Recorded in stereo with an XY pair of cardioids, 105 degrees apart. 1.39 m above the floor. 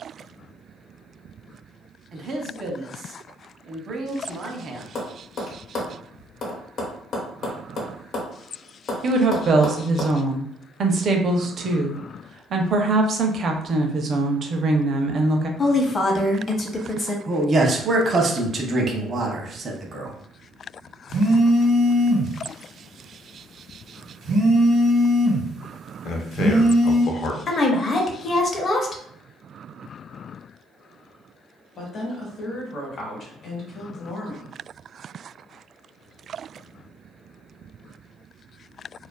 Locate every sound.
2.1 s a man speaking: 45° right, 0.6 m
5.0 s tapping: 65° left, 0.8 m
9.0 s a woman speaking: 50° right, 0.5 m
15.6 s a woman speaking: 35° left, 0.7 m
17.3 s a man speaking: 35° right, 0.6 m
21.1 s a phone buzzing: 65° right, 0.8 m
26.0 s a man speaking: 60° left, 0.6 m
27.5 s a woman speaking: 45° left, 0.6 m
31.8 s a woman speaking: 55° left, 1.0 m